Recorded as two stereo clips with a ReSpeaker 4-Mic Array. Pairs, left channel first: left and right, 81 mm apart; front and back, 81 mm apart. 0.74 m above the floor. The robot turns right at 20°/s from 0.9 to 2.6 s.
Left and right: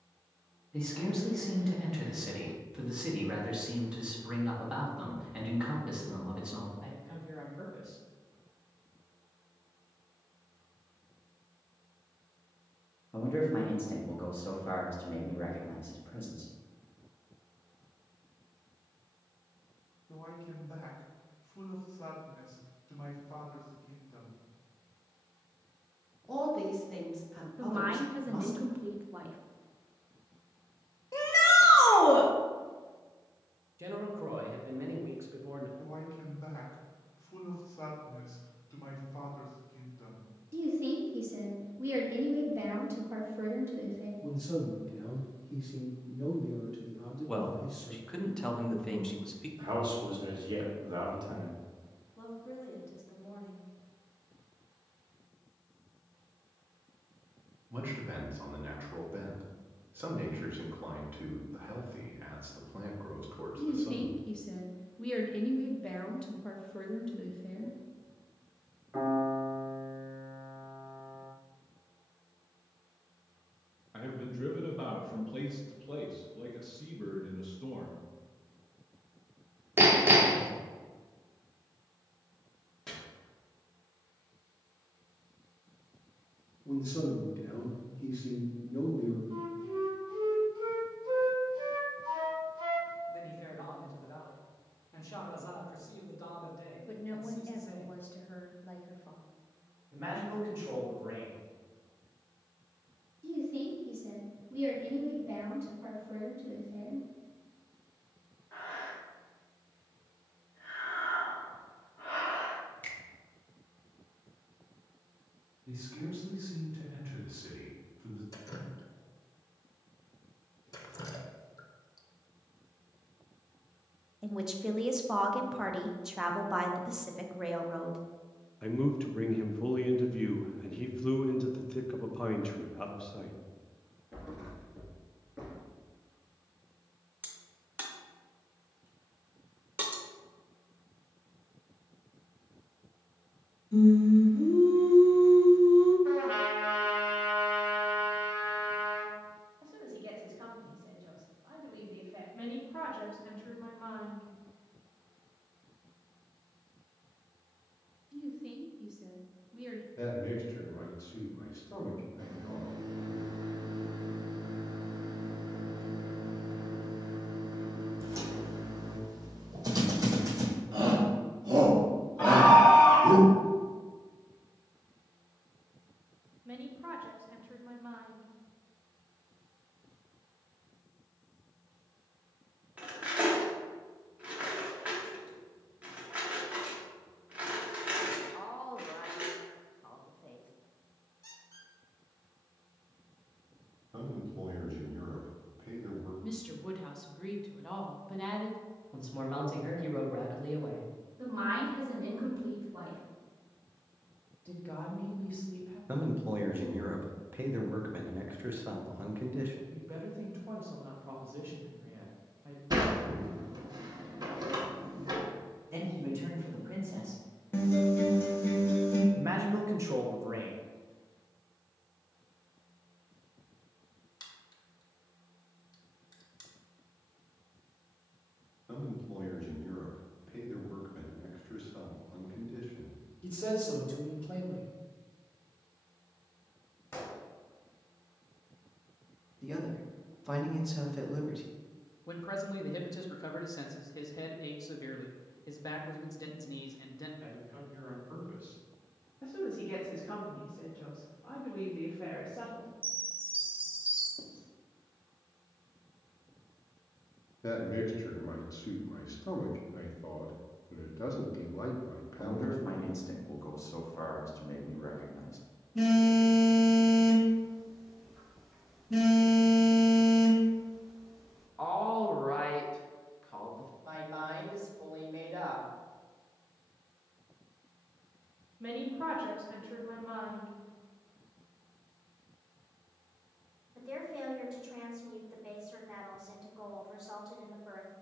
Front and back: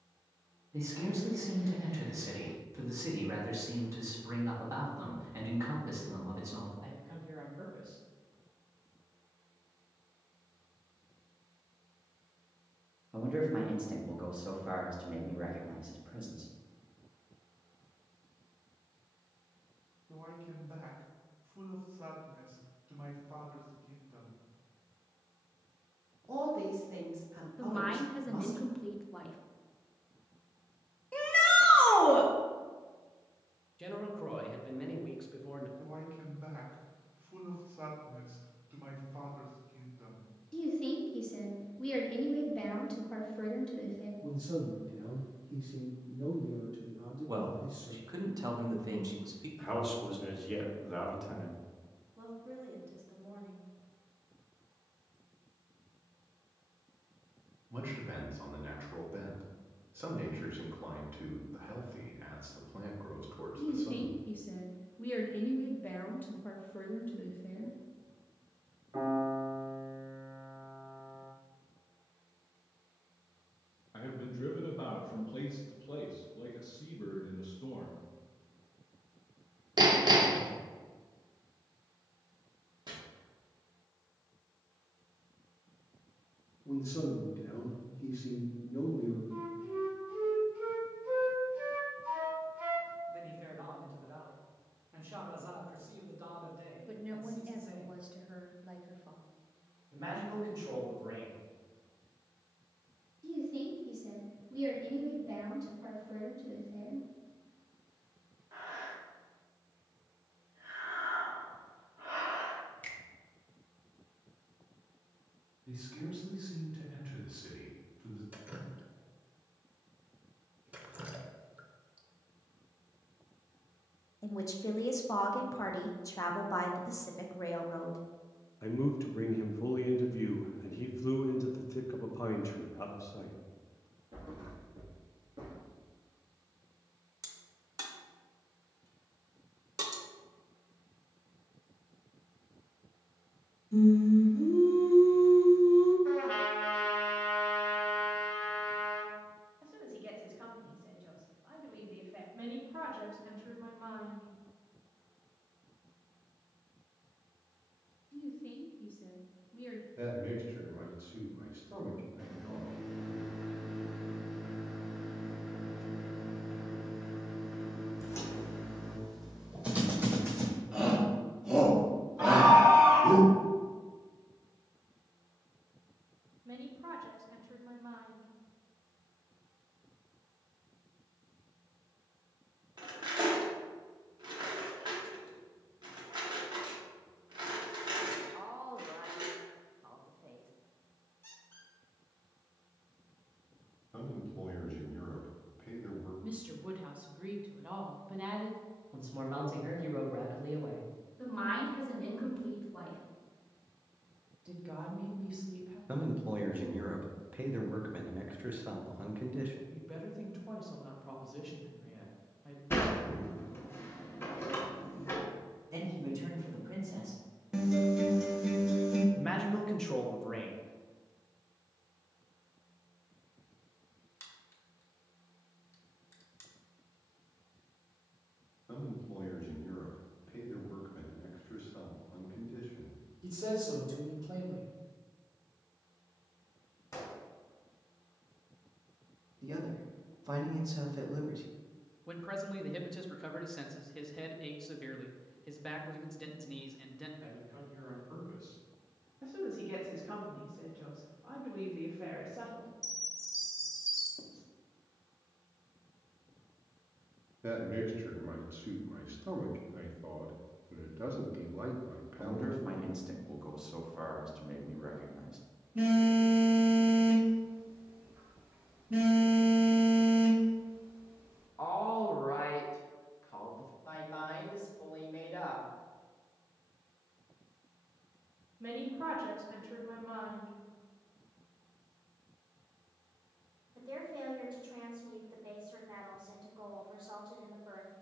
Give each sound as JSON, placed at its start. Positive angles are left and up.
{"t": 0.7, "sound": "a man speaking", "azimuth_deg": 160, "distance_m": 1.1}
{"t": 6.8, "sound": "a man speaking", "azimuth_deg": -175, "distance_m": 1.9}
{"t": 13.1, "sound": "a man speaking", "azimuth_deg": 120, "distance_m": 0.9}
{"t": 20.1, "sound": "a man speaking", "azimuth_deg": 125, "distance_m": 1.7}
{"t": 26.3, "sound": "a woman speaking", "azimuth_deg": 170, "distance_m": 1.1}
{"t": 27.6, "sound": "a woman speaking", "azimuth_deg": -80, "distance_m": 0.5}
{"t": 31.1, "sound": "a shout", "azimuth_deg": 65, "distance_m": 0.6}
{"t": 33.8, "sound": "a man speaking", "azimuth_deg": -80, "distance_m": 0.7}
{"t": 35.8, "sound": "a man speaking", "azimuth_deg": 125, "distance_m": 1.1}
{"t": 40.5, "sound": "a woman speaking", "azimuth_deg": -75, "distance_m": 0.9}
{"t": 44.2, "sound": "a man speaking", "azimuth_deg": 175, "distance_m": 1.8}
{"t": 47.3, "sound": "a man speaking", "azimuth_deg": 170, "distance_m": 0.6}
{"t": 49.6, "sound": "a man speaking", "azimuth_deg": -90, "distance_m": 1.0}
{"t": 52.2, "sound": "a woman speaking", "azimuth_deg": 135, "distance_m": 1.0}
{"t": 57.7, "sound": "a man speaking", "azimuth_deg": -135, "distance_m": 1.0}
{"t": 63.6, "sound": "a woman speaking", "azimuth_deg": 25, "distance_m": 0.7}
{"t": 68.9, "sound": "a piano", "azimuth_deg": -170, "distance_m": 2.0}
{"t": 73.9, "sound": "a man speaking", "azimuth_deg": 5, "distance_m": 0.6}
{"t": 79.8, "sound": "hammering", "azimuth_deg": -150, "distance_m": 0.5}
{"t": 82.9, "sound": "chopping", "azimuth_deg": 170, "distance_m": 1.0}
{"t": 86.7, "sound": "a man speaking", "azimuth_deg": 40, "distance_m": 0.9}
{"t": 89.3, "sound": "a flute", "azimuth_deg": -110, "distance_m": 0.8}
{"t": 93.1, "sound": "a man speaking", "azimuth_deg": 125, "distance_m": 1.1}
{"t": 96.9, "sound": "a woman speaking", "azimuth_deg": 120, "distance_m": 0.6}
{"t": 99.9, "sound": "a man speaking", "azimuth_deg": -155, "distance_m": 1.7}
{"t": 103.2, "sound": "a woman speaking", "azimuth_deg": -145, "distance_m": 1.7}
{"t": 108.5, "sound": "breathing", "azimuth_deg": 145, "distance_m": 1.2}
{"t": 112.8, "sound": "a finger snap", "azimuth_deg": 50, "distance_m": 0.6}
{"t": 115.7, "sound": "a man speaking", "azimuth_deg": -115, "distance_m": 1.1}
{"t": 118.3, "sound": "dripping", "azimuth_deg": 115, "distance_m": 0.5}
{"t": 124.2, "sound": "a woman speaking", "azimuth_deg": -10, "distance_m": 0.5}
{"t": 128.6, "sound": "a man speaking", "azimuth_deg": 15, "distance_m": 0.5}
{"t": 134.1, "sound": "a thud", "azimuth_deg": 180, "distance_m": 1.6}
{"t": 137.2, "sound": "a crack", "azimuth_deg": -155, "distance_m": 0.5}
{"t": 143.7, "sound": "singing", "azimuth_deg": 50, "distance_m": 1.1}
{"t": 146.1, "sound": "a trumpet", "azimuth_deg": -45, "distance_m": 1.1}
{"t": 149.6, "sound": "a woman speaking", "azimuth_deg": -110, "distance_m": 1.2}
{"t": 152.3, "sound": "a woman speaking", "azimuth_deg": 150, "distance_m": 1.4}
{"t": 158.1, "sound": "a woman speaking", "azimuth_deg": -25, "distance_m": 0.5}
{"t": 160.0, "sound": "a man speaking", "azimuth_deg": 135, "distance_m": 1.4}
{"t": 162.2, "sound": "a microwave", "azimuth_deg": -90, "distance_m": 0.5}
{"t": 168.0, "sound": "footsteps", "azimuth_deg": -45, "distance_m": 1.4}
{"t": 170.7, "sound": "a shout", "azimuth_deg": -100, "distance_m": 0.9}
{"t": 172.2, "sound": "a scream", "azimuth_deg": 140, "distance_m": 0.5}
{"t": 176.4, "sound": "a woman speaking", "azimuth_deg": -150, "distance_m": 0.6}
{"t": 182.8, "sound": "cutlery clinking", "azimuth_deg": -165, "distance_m": 0.8}
{"t": 188.3, "sound": "a woman speaking", "azimuth_deg": 145, "distance_m": 0.6}
{"t": 191.2, "sound": "a squeak", "azimuth_deg": 55, "distance_m": 1.1}
{"t": 193.9, "sound": "a man speaking", "azimuth_deg": -75, "distance_m": 1.2}
{"t": 196.2, "sound": "a woman speaking", "azimuth_deg": 165, "distance_m": 0.6}
{"t": 198.9, "sound": "a man speaking", "azimuth_deg": 155, "distance_m": 1.1}
{"t": 201.2, "sound": "a woman speaking", "azimuth_deg": -70, "distance_m": 1.4}
{"t": 204.4, "sound": "a woman speaking", "azimuth_deg": 125, "distance_m": 0.9}
{"t": 205.9, "sound": "a man speaking", "azimuth_deg": -130, "distance_m": 0.6}
{"t": 209.7, "sound": "a woman speaking", "azimuth_deg": -95, "distance_m": 0.8}
{"t": 212.7, "sound": "a sliding door", "azimuth_deg": -60, "distance_m": 0.8}
{"t": 215.7, "sound": "a man speaking", "azimuth_deg": -145, "distance_m": 1.6}
{"t": 217.5, "sound": "a guitar", "azimuth_deg": 110, "distance_m": 0.7}
{"t": 219.2, "sound": "a man speaking", "azimuth_deg": -80, "distance_m": 0.5}
{"t": 224.2, "sound": "a crack", "azimuth_deg": 60, "distance_m": 0.8}
{"t": 228.7, "sound": "a man speaking", "azimuth_deg": 5, "distance_m": 1.1}
{"t": 233.2, "sound": "a man speaking", "azimuth_deg": 155, "distance_m": 1.5}
{"t": 236.9, "sound": "a gunshot", "azimuth_deg": 40, "distance_m": 1.6}
{"t": 239.4, "sound": "a man speaking", "azimuth_deg": 180, "distance_m": 0.8}
{"t": 242.1, "sound": "a man speaking", "azimuth_deg": 85, "distance_m": 0.6}
{"t": 247.2, "sound": "a man speaking", "azimuth_deg": -155, "distance_m": 1.5}
{"t": 249.2, "sound": "a woman speaking", "azimuth_deg": 150, "distance_m": 1.0}
{"t": 252.8, "sound": "a chime", "azimuth_deg": -155, "distance_m": 0.9}
{"t": 254.2, "sound": "writing", "azimuth_deg": -95, "distance_m": 0.8}
{"t": 257.4, "sound": "a man speaking", "azimuth_deg": 125, "distance_m": 0.8}
{"t": 262.2, "sound": "a man speaking", "azimuth_deg": 105, "distance_m": 0.8}
{"t": 265.8, "sound": "a phone buzzing", "azimuth_deg": 180, "distance_m": 0.8}
{"t": 271.6, "sound": "a woman speaking", "azimuth_deg": 20, "distance_m": 0.7}
{"t": 273.8, "sound": "a woman speaking", "azimuth_deg": -55, "distance_m": 1.4}
{"t": 278.6, "sound": "a woman speaking", "azimuth_deg": -145, "distance_m": 1.1}
{"t": 283.8, "sound": "a woman speaking", "azimuth_deg": -170, "distance_m": 1.8}